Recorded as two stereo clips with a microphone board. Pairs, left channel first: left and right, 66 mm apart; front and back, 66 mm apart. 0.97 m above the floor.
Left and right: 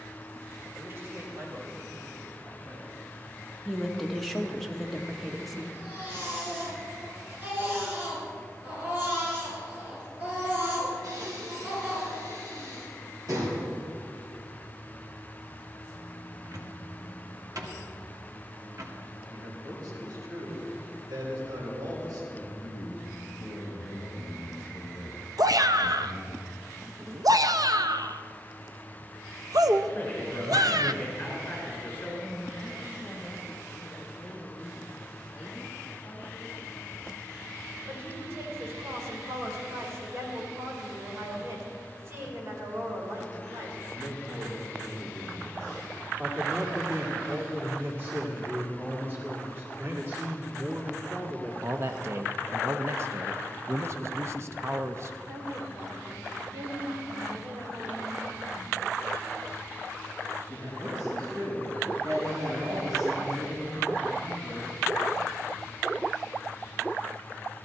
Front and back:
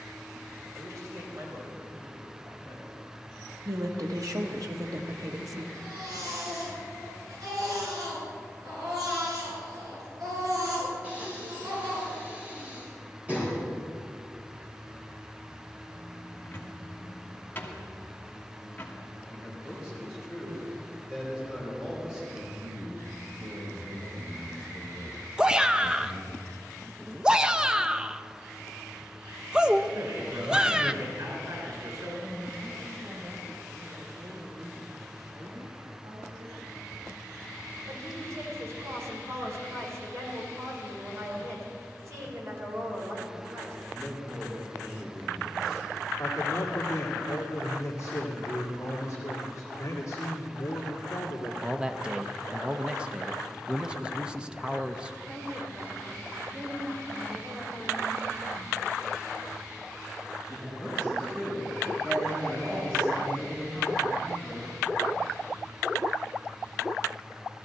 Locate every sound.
0.7 s a man speaking: 140° right, 3 m; by 2.9 s 145° right, 5.5 m
3.6 s a woman speaking: straight behind, 1.2 m
5.7 s a baby crying: 150° right, 6 m
11.0 s breathing: 110° right, 4.5 m
16.4 s a cupboard door: 60° right, 1.7 m
19.3 s a man speaking: 100° right, 5.5 m
22.3 s a man speaking: 145° left, 1.7 m
25.4 s a shout: 100° right, 0.6 m
29.9 s a man speaking: 155° left, 4.5 m
32.2 s a woman speaking: 165° left, 2 m
37.9 s a woman speaking: 135° right, 3 m
43.9 s a man speaking: 95° right, 3 m
46.2 s a man speaking: 40° right, 1.9 m
51.6 s a man speaking: 110° right, 0.8 m
55.3 s a woman speaking: 115° right, 3 m
60.5 s a man speaking: 105° right, 6 m